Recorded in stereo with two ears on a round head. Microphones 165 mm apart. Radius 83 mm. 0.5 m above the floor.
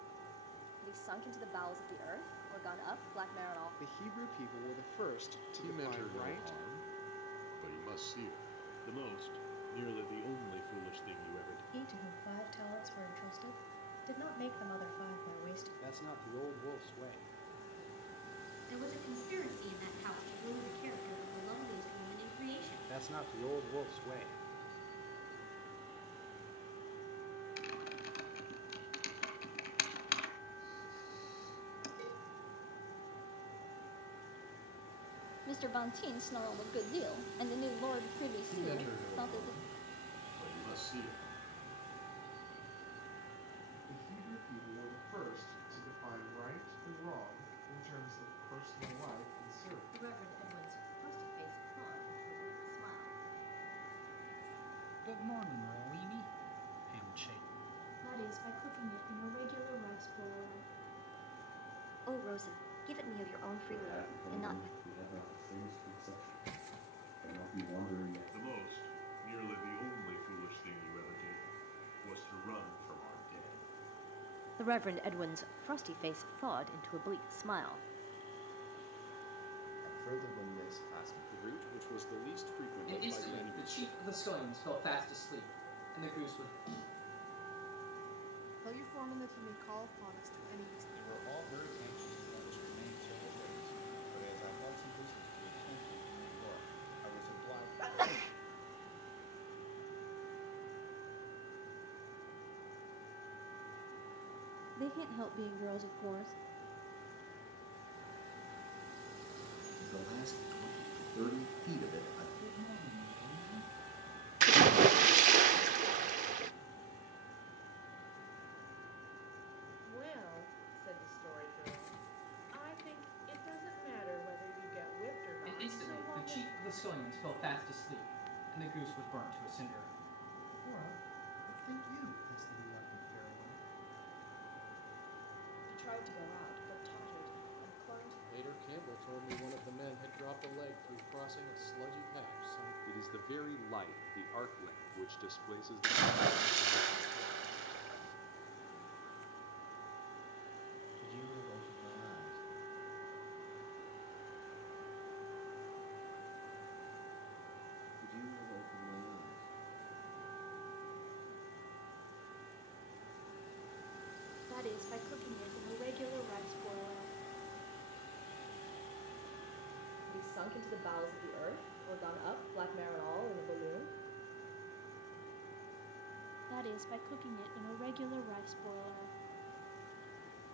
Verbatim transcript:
They sunk into the bowels of the earth, or gone up, black matter and all. The Hebrew people were the first to you define right. No harm, but you must see it. The most, nearly the only foolish thing you ever did. He to whom five talents were entrusted did not make them other five by wasting. That's not the old wolf's way. There was a conspiracy in that house to ruin the character of the loveliest woman in creation. That's not the old wolf's way. Mister Bonteen snarled a good deal, and the new Lord Privy Seal felt as if... But you must see it. The Hebrew people were the first to define right and wrong in terms of personal life and service. The Reverend Edwin's rusty face thawed into a wicked smile. Good morning, Roimi. Handshake. That is, by cooking it in a regular rice boiler. Oh, Rosa, give it me of your own free will, and not with... We have not the faintest conception. There not be wandering yet. The most, nearly the only foolish thing you ever did, was to run from our dead. The Reverend Edwin's frosty face thawed into a bleak smile. And further than this, fastened the route which was the least frequented and instantly, by the chief of the scullions fell fast asleep, and the goose would... Tell your foreman that he may call upon us to any extent. We were all very anxious to have us remain several days, but as I had some business to attend to in New York, I was obliged... They can't help being girls, of course. The last twenty or thirty feet of it, I... Good morning, Rosie. Well, said the story girl, I think it doesn't matter whether you get whipped or not. And instantly, so the chief of the scullions fell fast asleep, and the goose was burnt to a cinder. Cora, what think you? Asked the reluctant Farewell. He tried to go out, but tottered and clung. Later, Campbell told me one of the men had dropped a leg through crossing a sludgy path. So it is the very light, the arc length, which displaces the... But you have opened my eyes. But you have opened my eyes. That is, by cooking it in a regular rice boiler. Had he sunk into the bowels of the earth, or gone up, black mare and all, in a balloon? That is, by cooking it in a regular rice boiler.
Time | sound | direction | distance
0.8 | a woman speaking | 20° right (ahead or behind) | 0.8 m
3.8 | a man speaking | 35° left (ahead or behind) | 0.9 m
5.6 | a man speaking | 25° right (ahead or behind) | 1.0 m
8.8 | a man speaking | 30° left (ahead or behind) | 0.7 m
11.7 | a woman speaking | 50° left (ahead or behind) | 2 m
15.8 | a man speaking | 30° left (ahead or behind) | 1.2 m
18.7 | a woman speaking | 55° right (ahead or behind) | 4.5 m
22.9 | a man speaking | 5° right (ahead or behind) | 1.5 m
27.6 | typing on a keyboard | 50° left (ahead or behind) | 1.7 m
32.0 | a cowbell | 60° right (ahead or behind) | 7 m
35.5 | a woman speaking | 25° left (ahead or behind) | 0.9 m
38.5 | a man speaking | 30° right (ahead or behind) | 6 m
43.9 | a man speaking | 20° right (ahead or behind) | 4.5 m
49.9 | a woman speaking | 15° right (ahead or behind) | 5.5 m
55.0 | a man speaking | 10° right (ahead or behind) | 1.9 m
58.0 | a woman speaking | 20° right (ahead or behind) | 5 m
62.1 | a woman speaking | 5° left (ahead or behind) | 1.7 m
63.7 | a man speaking | 20° left (ahead or behind) | 7.5 m
68.3 | a man speaking | 10° left (ahead or behind) | 5.5 m
74.6 | a woman speaking | 15° right (ahead or behind) | 0.7 m
79.8 | a man speaking | 20° left (ahead or behind) | 2.5 m
81.3 | a man speaking | 35° left (ahead or behind) | 1.3 m
82.9 | a man speaking | 20° left (ahead or behind) | 7 m
86.7 | a snare drum | 25° left (ahead or behind) | 3 m
88.6 | a woman speaking | 15° right (ahead or behind) | 1.3 m
91.0 | a man speaking | 35° left (ahead or behind) | 2.5 m
97.8 | a sneeze | 15° right (ahead or behind) | 0.7 m
104.8 | a woman speaking | 20° right (ahead or behind) | 0.8 m
109.8 | a man speaking | 20° right (ahead or behind) | 5.5 m
112.4 | a man speaking | 70° right (ahead or behind) | 4 m
114.4 | a splash | 45° right (ahead or behind) | 0.7 m
119.8 | a woman speaking | 5° left (ahead or behind) | 1.9 m
125.4 | a man speaking | 5° left (ahead or behind) | 4 m
130.6 | a man speaking | 65° left (ahead or behind) | 2 m
135.7 | a woman speaking | 30° left (ahead or behind) | 3 m
138.3 | a man speaking | 25° left (ahead or behind) | 1.7 m
142.9 | a man speaking | 25° left (ahead or behind) | 1.0 m
145.8 | a splash | 75° right (ahead or behind) | 2 m
151.0 | a man speaking | 5° left (ahead or behind) | 3 m
158.0 | a man speaking | 15° right (ahead or behind) | 7 m
164.5 | a woman speaking | 10° right (ahead or behind) | 1.8 m
170.1 | a woman speaking | 40° right (ahead or behind) | 1.5 m
176.5 | a woman speaking | 30° right (ahead or behind) | 0.7 m